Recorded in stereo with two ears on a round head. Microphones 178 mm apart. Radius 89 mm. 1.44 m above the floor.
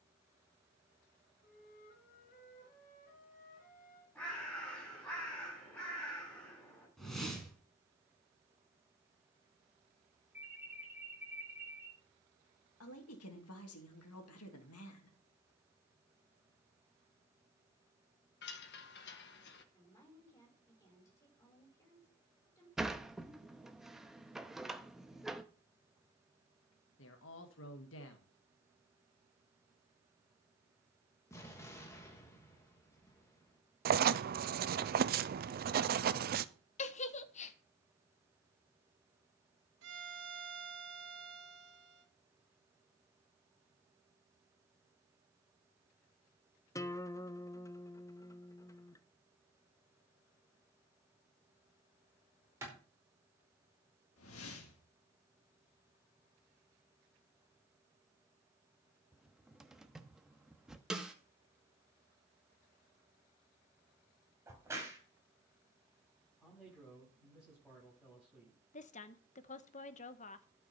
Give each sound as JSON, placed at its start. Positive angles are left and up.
{"t": 1.4, "sound": "a flute", "side_deg": 45, "distance_m": 3.5}
{"t": 4.2, "sound": "a bird", "side_deg": 5, "distance_m": 6.5}
{"t": 7.0, "sound": "a whoosh", "side_deg": 0, "distance_m": 3.5}
{"t": 10.3, "sound": "an alarm", "side_deg": -10, "distance_m": 8.0}
{"t": 12.8, "sound": "a woman speaking", "side_deg": 85, "distance_m": 2.5}
{"t": 18.4, "sound": "a chime", "side_deg": 60, "distance_m": 1.2}
{"t": 19.7, "sound": "a woman speaking", "side_deg": 15, "distance_m": 5.5}
{"t": 22.8, "sound": "a sliding door", "side_deg": 0, "distance_m": 0.8}
{"t": 27.0, "sound": "a man speaking", "side_deg": 70, "distance_m": 1.3}
{"t": 31.3, "sound": "an explosion", "side_deg": 15, "distance_m": 2.5}
{"t": 33.9, "sound": "writing", "side_deg": -50, "distance_m": 0.6}
{"t": 36.8, "sound": "a giggle", "side_deg": 35, "distance_m": 0.8}
{"t": 39.8, "sound": "a violin", "side_deg": -60, "distance_m": 1.2}
{"t": 46.8, "sound": "a guitar", "side_deg": 15, "distance_m": 0.5}
{"t": 52.6, "sound": "a clap", "side_deg": -15, "distance_m": 5.0}
{"t": 54.2, "sound": "a whoosh", "side_deg": 80, "distance_m": 1.9}
{"t": 59.1, "sound": "a cupboard door", "side_deg": -5, "distance_m": 0.9}
{"t": 60.9, "sound": "a snare drum", "side_deg": -5, "distance_m": 1.4}
{"t": 64.5, "sound": "a crack", "side_deg": -15, "distance_m": 3.5}
{"t": 66.4, "sound": "a man speaking", "side_deg": 0, "distance_m": 7.5}
{"t": 68.7, "sound": "a woman speaking", "side_deg": 35, "distance_m": 0.9}